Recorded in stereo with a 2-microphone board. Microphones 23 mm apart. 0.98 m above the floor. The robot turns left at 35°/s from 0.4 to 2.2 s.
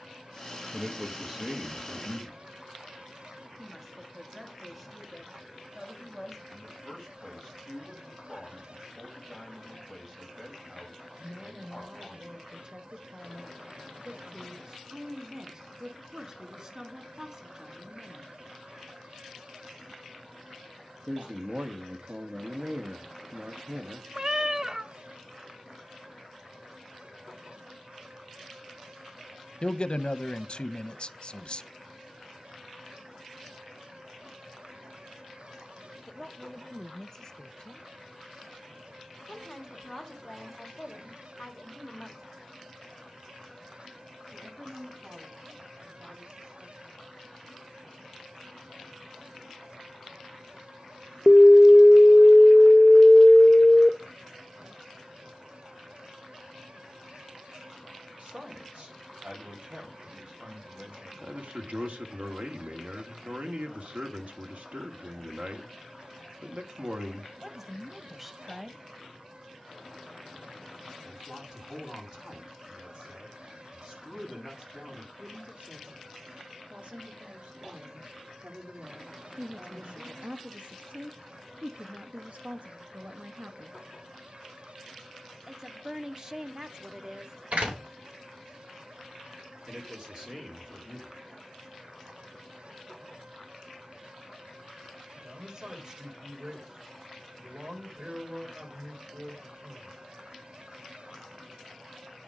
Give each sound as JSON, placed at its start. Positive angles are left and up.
{"t": 0.7, "sound": "a man speaking", "azimuth_deg": 5, "distance_m": 1.2}
{"t": 3.6, "sound": "a woman speaking", "side_deg": -5, "distance_m": 2.0}
{"t": 6.5, "sound": "a man speaking", "side_deg": -15, "distance_m": 5.0}
{"t": 11.2, "sound": "a woman speaking", "side_deg": -40, "distance_m": 1.5}
{"t": 14.9, "sound": "a woman speaking", "side_deg": -35, "distance_m": 2.5}
{"t": 21.1, "sound": "a man speaking", "side_deg": -80, "distance_m": 1.4}
{"t": 24.1, "sound": "a cat meowing", "side_deg": -35, "distance_m": 0.6}
{"t": 29.6, "sound": "a man speaking", "side_deg": 50, "distance_m": 0.6}
{"t": 36.1, "sound": "a woman speaking", "side_deg": 10, "distance_m": 0.6}
{"t": 39.3, "sound": "a woman speaking", "side_deg": 0, "distance_m": 3.0}
{"t": 44.3, "sound": "a woman speaking", "side_deg": -70, "distance_m": 5.5}
{"t": 51.3, "sound": "an alarm", "side_deg": 45, "distance_m": 0.6}
{"t": 58.2, "sound": "a man speaking", "side_deg": -75, "distance_m": 4.0}
{"t": 61.2, "sound": "a man speaking", "side_deg": -80, "distance_m": 1.9}
{"t": 67.4, "sound": "a woman speaking", "side_deg": -15, "distance_m": 1.0}
{"t": 71.0, "sound": "a man speaking", "side_deg": -30, "distance_m": 9.0}
{"t": 75.2, "sound": "a woman speaking", "side_deg": -70, "distance_m": 2.5}
{"t": 79.4, "sound": "a woman speaking", "side_deg": -70, "distance_m": 1.0}
{"t": 85.5, "sound": "a woman speaking", "side_deg": -30, "distance_m": 0.8}
{"t": 87.5, "sound": "a door slam", "side_deg": -65, "distance_m": 3.5}
{"t": 89.7, "sound": "a man speaking", "side_deg": -30, "distance_m": 3.0}
{"t": 95.2, "sound": "a man speaking", "side_deg": -50, "distance_m": 2.5}